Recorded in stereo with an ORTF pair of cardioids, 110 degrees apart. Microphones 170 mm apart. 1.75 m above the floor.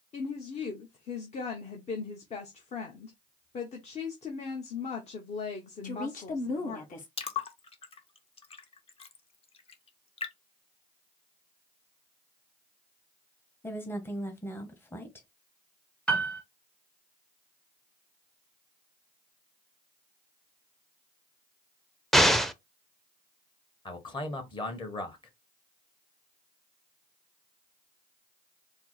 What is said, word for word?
In his youth his gun had been his best friend, but the chase demands much of legs and muscles. To reach the moon at this... There was nothing left now but flight. I will climb up yonder rock.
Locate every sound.
0.1 s a woman speaking: 45° left, 1.1 m
5.8 s a woman speaking: 50° left, 1.7 m
7.2 s a splash: 35° left, 0.9 m
13.6 s a woman speaking: 15° left, 1.1 m
16.1 s a piano: 5° left, 1.2 m
22.1 s an explosion: straight ahead, 0.5 m
23.9 s a man speaking: 30° left, 1.6 m